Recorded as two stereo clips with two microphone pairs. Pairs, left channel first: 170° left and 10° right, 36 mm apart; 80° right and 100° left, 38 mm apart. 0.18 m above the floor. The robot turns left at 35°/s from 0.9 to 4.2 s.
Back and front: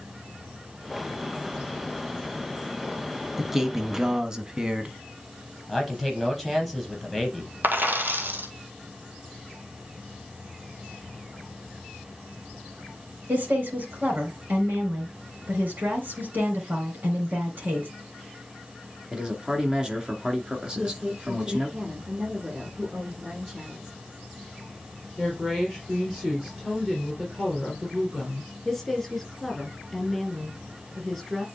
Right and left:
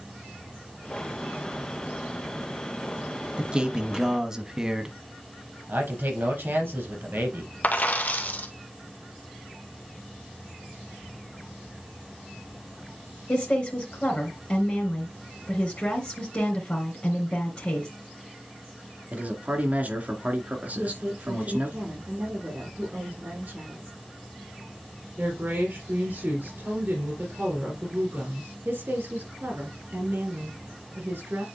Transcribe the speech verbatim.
The gaping jaws appeared. I can take no chances with the baby. His face was clever and manly, but his dress was dandified and in bad taste. It is a party measure for party purposes, from which no... Cannon, another widow who owned nine channels. Their grayish-green suits toned in with the color of the blue guns. His face was clever and manly, but his dress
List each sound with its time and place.
3.4 s a man speaking: 70° left, 1.1 m; by 5.0 s 40° left, 1.1 m
5.7 s a man speaking: 75° left, 4.5 m
7.6 s a dropped coin: 40° right, 1.6 m
13.3 s a woman speaking: 25° right, 3 m
19.1 s a man speaking: 55° left, 2.5 m
20.8 s a woman speaking: 60° left, 5 m
25.2 s a woman speaking: 65° left, 4 m
28.6 s a woman speaking: 85° left, 4 m